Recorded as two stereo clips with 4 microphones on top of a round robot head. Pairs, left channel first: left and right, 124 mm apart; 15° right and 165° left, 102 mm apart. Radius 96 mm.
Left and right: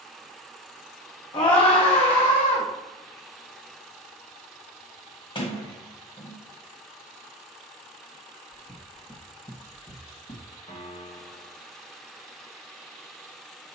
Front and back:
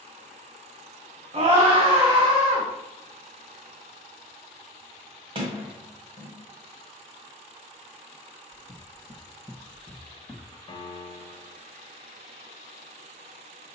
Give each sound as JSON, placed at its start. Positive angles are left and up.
{"t": 1.3, "sound": "a scream", "azimuth_deg": 145, "distance_m": 1.1}
{"t": 5.3, "sound": "a sliding door", "azimuth_deg": 135, "distance_m": 1.5}
{"t": 8.5, "sound": "footsteps", "azimuth_deg": 160, "distance_m": 1.3}
{"t": 10.7, "sound": "a piano", "azimuth_deg": 35, "distance_m": 1.1}